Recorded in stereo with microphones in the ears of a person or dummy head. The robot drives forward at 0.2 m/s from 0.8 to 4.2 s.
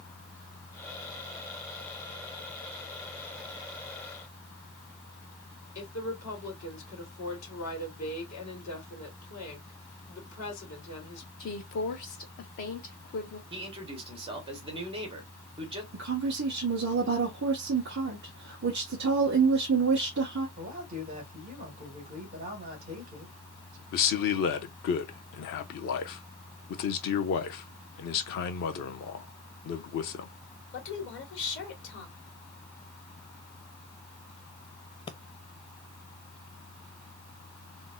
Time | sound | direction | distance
5.8 | a woman speaking | 85° left | 1.5 m
11.4 | a woman speaking | 45° left (ahead or behind) | 0.6 m
13.5 | a man speaking | 25° right (ahead or behind) | 1.0 m
15.9 | a woman speaking | 55° right (ahead or behind) | 1.4 m
20.6 | a man speaking | 35° right (ahead or behind) | 1.7 m
23.9 | a man speaking | 50° left (ahead or behind) | 0.6 m
30.7 | a woman speaking | 60° left (ahead or behind) | 1.5 m
35.1 | breathing | 25° left (ahead or behind) | 0.6 m